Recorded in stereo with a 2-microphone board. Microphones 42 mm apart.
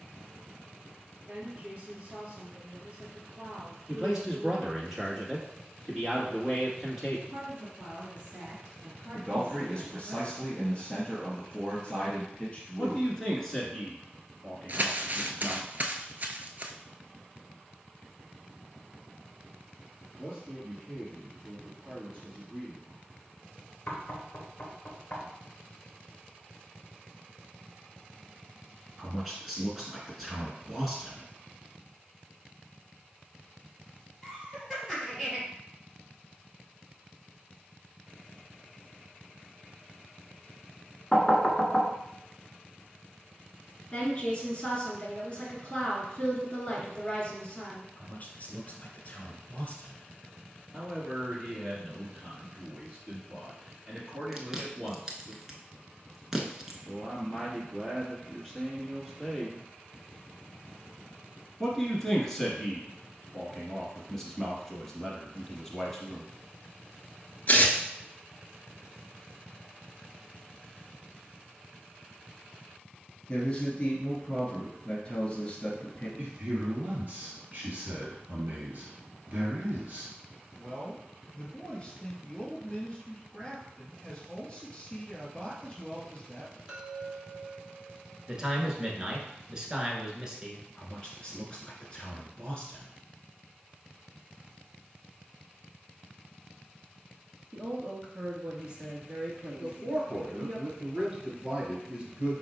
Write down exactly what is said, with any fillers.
Then Jason saw something that was like a cloud. He placed his brother in charge of it, to be out of the way of temptation. Part of the cloud was sat. The belfry is precisely in the center of the four-sided pitched roof. What do you think? Said he, walking off with his mouth. Thus will behave for the pirates has agreed. How much this looks like the Tower of Boston. Then Jason saw something that was like a cloud filled with the light of the rising sun. How much this looks like the Tower of Boston. However, he had no time to waste in thought, and accordingly at once. Well, I'm mighty glad that you're saying you'll stay. What do you think? Said he, walking off with Missus Mountjoy's letter into his wife's room. There is a Deepmo proverb that tells us that the pit... If he relents, she said, amazed. There is. Well, the boys think the old minister's Grafton has all succeeded about as well as that. The time was midnight. The sky was misty. How much this looks like the Tower of Boston. The old oak heard what he said very plainly. The forequarter, with the ribs divided, is good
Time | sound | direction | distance
1.3 | a woman speaking | 40° right (ahead or behind) | 1.9 m
3.9 | a man speaking | 15° right (ahead or behind) | 1.8 m
7.3 | a woman speaking | 40° right (ahead or behind) | 2 m
9.1 | a man speaking | 20° left (ahead or behind) | 2.0 m
12.8 | a man speaking | 10° left (ahead or behind) | 1.4 m
14.7 | crumpling | 45° right (ahead or behind) | 0.5 m
20.1 | a man speaking | 15° right (ahead or behind) | 2 m
23.9 | knocking | 35° left (ahead or behind) | 1.1 m
29.0 | a man speaking | centre (ahead or behind) | 1.4 m
34.2 | laughter | 5° right (ahead or behind) | 2.5 m
41.1 | knocking | 25° left (ahead or behind) | 0.8 m
43.9 | a woman speaking | 25° left (ahead or behind) | 1.8 m
48.0 | a man speaking | 40° left (ahead or behind) | 1.4 m
50.7 | a man speaking | 15° right (ahead or behind) | 2.5 m
54.3 | chewing | 10° right (ahead or behind) | 0.8 m
56.9 | a man speaking | 10° right (ahead or behind) | 1.8 m
61.6 | a man speaking | 10° left (ahead or behind) | 1.2 m
67.5 | tearing paper | 45° left (ahead or behind) | 0.7 m
73.3 | a man speaking | 20° left (ahead or behind) | 1.8 m
76.2 | a man speaking | 35° right (ahead or behind) | 2 m
80.6 | a man speaking | 20° left (ahead or behind) | 1.9 m
86.7 | a chime | 20° right (ahead or behind) | 1.0 m
88.3 | a man speaking | 15° right (ahead or behind) | 1.2 m
90.8 | a man speaking | 25° left (ahead or behind) | 1.7 m
97.5 | a woman speaking | 25° right (ahead or behind) | 1.2 m
99.6 | a man speaking | 25° right (ahead or behind) | 1.5 m